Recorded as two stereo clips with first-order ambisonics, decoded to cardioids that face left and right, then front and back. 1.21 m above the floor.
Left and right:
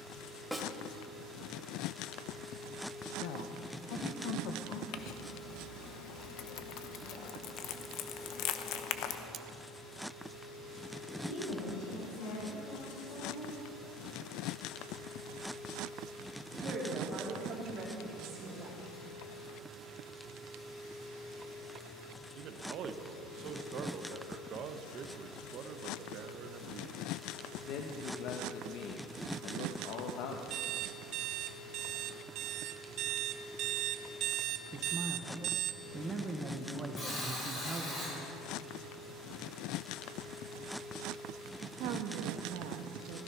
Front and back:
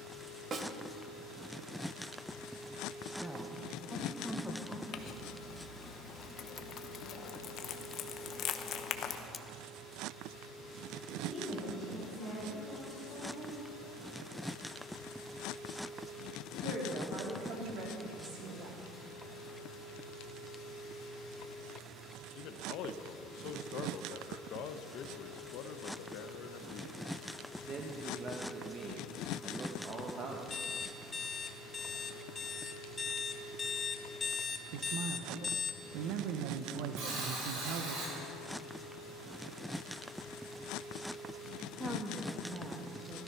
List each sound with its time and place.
0.5 s a snare drum: straight behind, 1.0 m
3.2 s a woman speaking: 95° left, 1.4 m
4.9 s crumpling: 55° left, 0.9 m
9.3 s cutlery clinking: 60° right, 0.5 m
11.2 s a woman speaking: 110° left, 5 m
16.6 s a woman speaking: 140° right, 3.5 m
22.4 s a man speaking: 40° right, 0.9 m
27.7 s a man speaking: 120° left, 1.0 m
30.5 s an alarm clock: 70° right, 0.8 m
34.7 s a man speaking: 165° right, 1.0 m
37.0 s a buzzer: 160° left, 5.5 m
41.6 s a woman speaking: 105° right, 1.3 m